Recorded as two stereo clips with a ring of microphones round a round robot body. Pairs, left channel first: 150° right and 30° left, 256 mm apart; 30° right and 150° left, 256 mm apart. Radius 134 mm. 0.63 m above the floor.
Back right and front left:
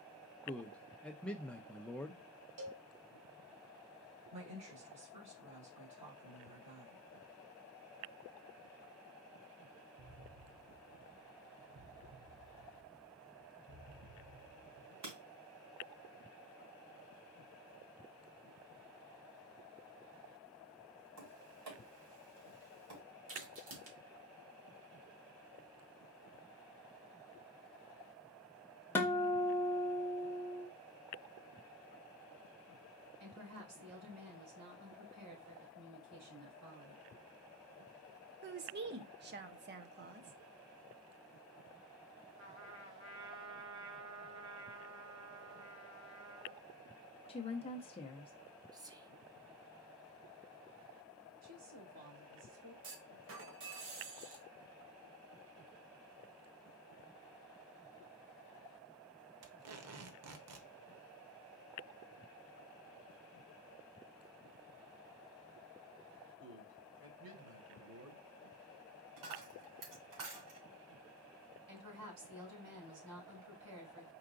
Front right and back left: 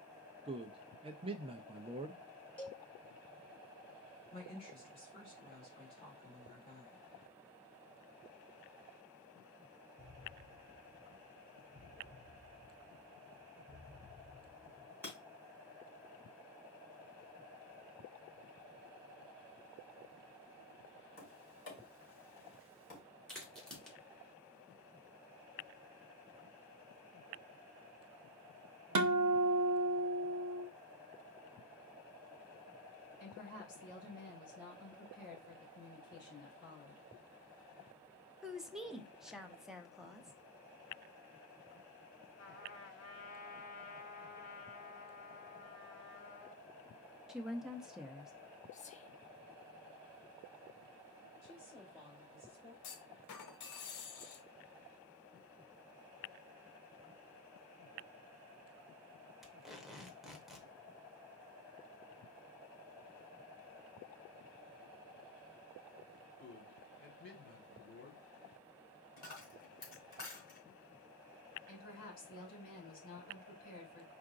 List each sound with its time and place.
0.5 s a man speaking: 130° left, 0.5 m
2.6 s a cowbell: 55° left, 1.7 m
4.3 s a woman speaking: 40° left, 1.8 m
10.0 s an explosion: 75° left, 1.6 m
15.0 s breaking glass: 50° left, 3 m
21.2 s tapping: 25° left, 3 m
23.3 s a crack: 55° left, 2 m
28.9 s a guitar: 130° left, 0.6 m
33.2 s a woman speaking: 20° left, 3 m
38.4 s a woman speaking: 60° left, 0.8 m
42.4 s a trumpet: 10° left, 2 m
47.3 s a woman speaking: 125° right, 0.5 m
48.7 s whispering: 25° right, 0.8 m
51.4 s a woman speaking: 40° left, 3 m
52.8 s a clunk: 10° right, 1.1 m
59.4 s tape being pulled: 60° left, 0.8 m
66.4 s a man speaking: 10° left, 2.5 m
69.2 s a dropped coin: 25° left, 2.5 m
71.7 s a woman speaking: 25° left, 3 m